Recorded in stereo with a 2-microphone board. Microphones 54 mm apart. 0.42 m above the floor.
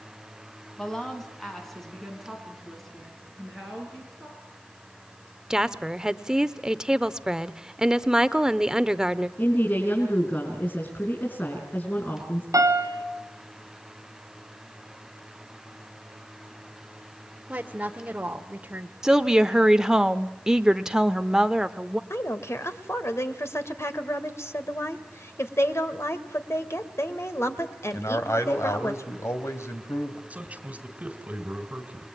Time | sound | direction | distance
0.8 | a woman speaking | 5° left (ahead or behind) | 4 m
5.5 | a woman speaking | 10° right (ahead or behind) | 0.9 m
9.4 | a woman speaking | 30° left (ahead or behind) | 5.5 m
12.5 | a piano | 75° right (ahead or behind) | 2.0 m
17.5 | a woman speaking | 25° right (ahead or behind) | 1.1 m
19.0 | a woman speaking | 10° right (ahead or behind) | 0.8 m
22.1 | a woman speaking | 50° left (ahead or behind) | 1.8 m
27.9 | a man speaking | 55° left (ahead or behind) | 2 m
30.3 | a man speaking | 25° right (ahead or behind) | 2 m